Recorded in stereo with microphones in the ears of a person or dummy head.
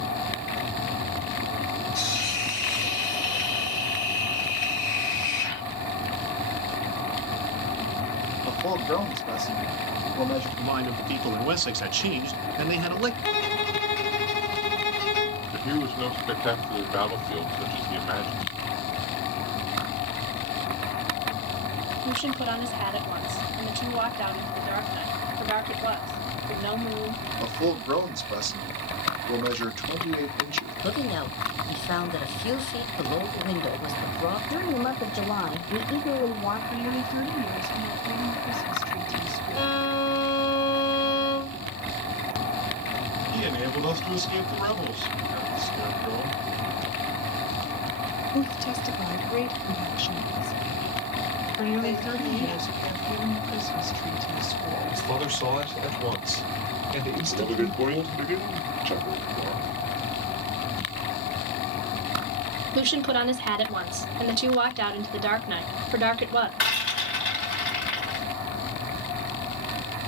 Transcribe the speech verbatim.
A full-grown specimen will measure. The mind of the people in Wessex had changed, and they had elected. But here was no spectacular battlefield such as he imagined. Lucian put on his hat at once, and the two walked out into the dark night, for dark it was, with no moon. A full-grown specimen will measure twenty-eight inches. Looking out, he found that a few feet below the window was the broad. During the month of July, we eagerly walked for nearly thirty years to make the Christmas tree to the school. He enabled us to escape the rebels, added the Scarecrow. Booth testified great compassion. For nearly thirty years, we have given the Christmas tree to the school. His father saw it at once, and instantly recoiled to begin chuckled. Lucian put on his hat at once, and the two walked out into the dark night, for dark it was.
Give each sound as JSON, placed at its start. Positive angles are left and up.
{"t": 1.9, "sound": "a hiss", "side_deg": 15, "distance_m": 1.5}
{"t": 8.4, "sound": "a man speaking", "side_deg": 20, "distance_m": 0.9}
{"t": 10.6, "sound": "a man speaking", "side_deg": -80, "distance_m": 0.6}
{"t": 13.2, "sound": "a violin", "side_deg": 40, "distance_m": 0.9}
{"t": 15.5, "sound": "a man speaking", "side_deg": 5, "distance_m": 0.9}
{"t": 22.1, "sound": "a woman speaking", "side_deg": -40, "distance_m": 0.6}
{"t": 27.4, "sound": "a man speaking", "side_deg": -85, "distance_m": 1.2}
{"t": 30.8, "sound": "a woman speaking", "side_deg": 60, "distance_m": 0.7}
{"t": 34.5, "sound": "a woman speaking", "side_deg": 30, "distance_m": 0.5}
{"t": 36.7, "sound": "a woman speaking", "side_deg": -80, "distance_m": 1.7}
{"t": 39.6, "sound": "a violin", "side_deg": 20, "distance_m": 1.4}
{"t": 43.3, "sound": "a man speaking", "side_deg": -80, "distance_m": 1.7}
{"t": 48.3, "sound": "a woman speaking", "side_deg": 45, "distance_m": 0.5}
{"t": 51.6, "sound": "a woman speaking", "side_deg": 15, "distance_m": 1.7}
{"t": 54.9, "sound": "a man speaking", "side_deg": -40, "distance_m": 1.1}
{"t": 57.2, "sound": "a man speaking", "side_deg": -35, "distance_m": 1.1}
{"t": 62.8, "sound": "a woman speaking", "side_deg": -55, "distance_m": 0.9}
{"t": 66.6, "sound": "a rattle", "side_deg": 5, "distance_m": 1.6}